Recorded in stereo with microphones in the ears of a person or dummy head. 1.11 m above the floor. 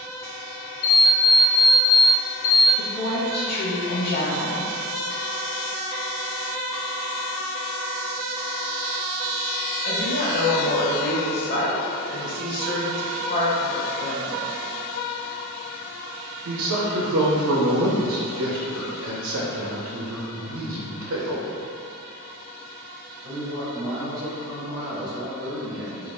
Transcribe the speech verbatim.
The forest trees in general. I do not know a more agreeable sight than to see surgeons depart with their family. He decided to film for an Olympus gesture and sat down to an amazing tale. I mean, what, miles upon miles, not done yet.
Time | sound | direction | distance
0.8 | an alarm clock | 55° left (ahead or behind) | 1.4 m
2.8 | a woman speaking | 50° left (ahead or behind) | 0.7 m
9.8 | a woman speaking | 65° left (ahead or behind) | 0.9 m
16.4 | a man speaking | 75° right (ahead or behind) | 0.5 m
23.2 | a man speaking | 35° right (ahead or behind) | 0.9 m